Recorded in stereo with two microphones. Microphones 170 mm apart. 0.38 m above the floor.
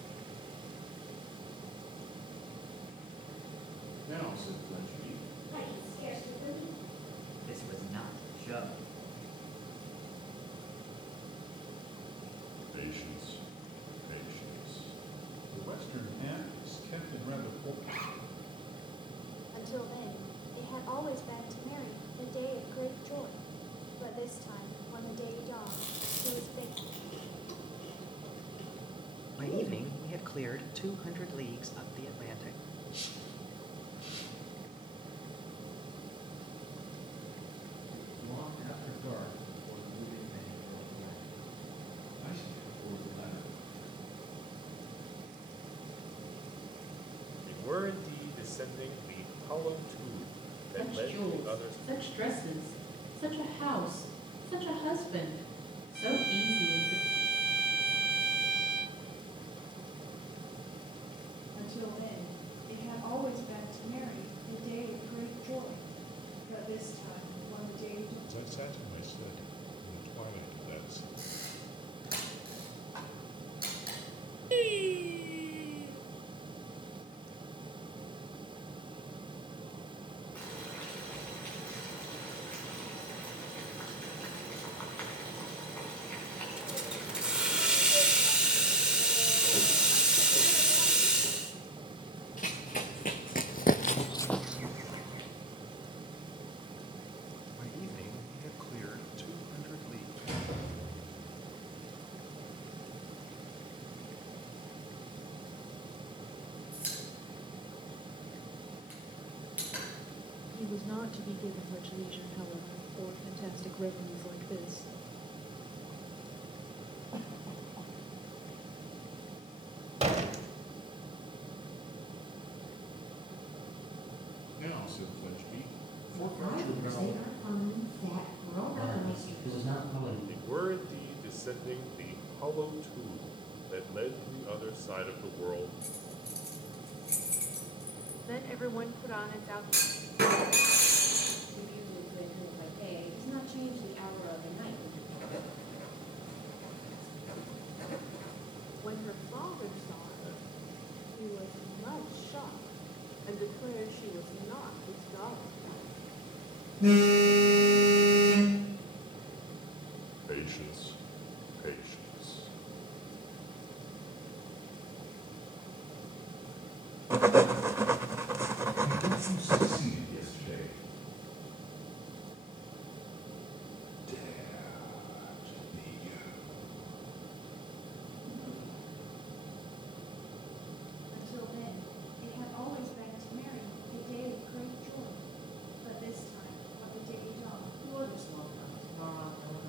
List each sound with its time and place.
4.1 s a man speaking: 20° right (ahead or behind), 9 m
5.5 s a woman speaking: 35° right (ahead or behind), 8.5 m
7.5 s a man speaking: 5° right (ahead or behind), 3.5 m
12.7 s a man speaking: 35° right (ahead or behind), 1.7 m
15.5 s a man speaking: 35° right (ahead or behind), 1.8 m
17.8 s a zipper: 55° right (ahead or behind), 1.4 m
19.5 s a woman speaking: 25° left (ahead or behind), 1.1 m
25.7 s chewing: 45° left (ahead or behind), 1.5 m
29.4 s a man speaking: 5° left (ahead or behind), 0.8 m
32.9 s a whoosh: 35° left (ahead or behind), 1.5 m
37.9 s a man speaking: 60° right (ahead or behind), 5.5 m
42.2 s a man speaking: 45° right (ahead or behind), 9 m
47.5 s a man speaking: 15° right (ahead or behind), 1.1 m
50.8 s a woman speaking: 35° right (ahead or behind), 5 m
56.0 s a violin: 75° right (ahead or behind), 0.6 m
61.5 s a woman speaking: 20° right (ahead or behind), 7 m
68.3 s a man speaking: 45° left (ahead or behind), 1.1 m
71.2 s a camera shutter: 60° right (ahead or behind), 6.5 m
73.0 s footsteps: 15° right (ahead or behind), 3.5 m
74.5 s singing: 45° right (ahead or behind), 0.6 m
80.3 s boiling: 10° left (ahead or behind), 4 m
86.6 s a hiss: 5° right (ahead or behind), 1.2 m
92.4 s running footsteps: 50° left (ahead or behind), 1.9 m; by 95.3 s 30° right (ahead or behind), 1.4 m
97.6 s a man speaking: centre (ahead or behind), 1.1 m
100.2 s a door slam: 40° right (ahead or behind), 7 m
106.7 s a pop: 10° right (ahead or behind), 4.5 m
110.5 s a woman speaking: 5° right (ahead or behind), 1.1 m
117.1 s a cough: 20° right (ahead or behind), 2.5 m
120.0 s a door slam: 40° right (ahead or behind), 1.0 m
124.6 s a man speaking: 65° left (ahead or behind), 2.5 m
126.1 s a woman speaking: 15° right (ahead or behind), 3.5 m
128.8 s a man speaking: 15° right (ahead or behind), 7.5 m
130.3 s a man speaking: 15° right (ahead or behind), 1.0 m
135.8 s keys jangling: 80° left, 3 m
138.3 s a woman speaking: 10° left (ahead or behind), 1.0 m
139.7 s a clunk: 80° right, 2 m
141.6 s a woman speaking: 50° right (ahead or behind), 5 m
145.1 s writing: 55° left (ahead or behind), 3 m
148.8 s a woman speaking: 20° left (ahead or behind), 1.5 m
155.6 s a phone buzzing: 35° right (ahead or behind), 9 m
160.3 s a man speaking: 25° left (ahead or behind), 0.9 m
167.1 s writing: 15° right (ahead or behind), 0.5 m
168.8 s a man speaking: 20° right (ahead or behind), 4.5 m
174.1 s whispering: 25° left (ahead or behind), 3.5 m
178.3 s a drawer: 55° right (ahead or behind), 4 m
181.1 s a woman speaking: 20° right (ahead or behind), 6 m
187.8 s a woman speaking: 40° right (ahead or behind), 7.5 m